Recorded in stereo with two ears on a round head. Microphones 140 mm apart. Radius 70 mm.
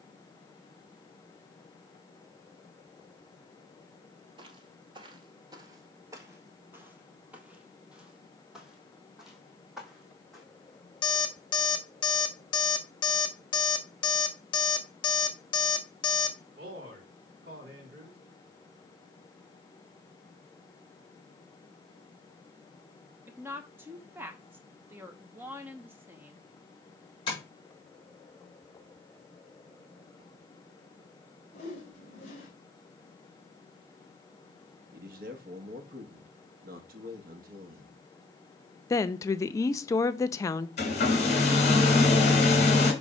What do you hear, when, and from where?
4.4 s footsteps: 30° right (ahead or behind), 1.0 m; by 10.4 s centre (ahead or behind), 3 m
11.0 s an alarm clock: 30° left (ahead or behind), 1.0 m
16.6 s a man speaking: 70° right (ahead or behind), 2.5 m
23.3 s a woman speaking: 15° right (ahead or behind), 0.8 m
27.3 s tapping: 30° left (ahead or behind), 4.5 m
31.5 s a whoosh: 40° left (ahead or behind), 3 m
34.9 s a man speaking: 60° right (ahead or behind), 1.2 m
38.9 s a woman speaking: 20° left (ahead or behind), 0.5 m
40.8 s a hair dryer: 45° left (ahead or behind), 2.5 m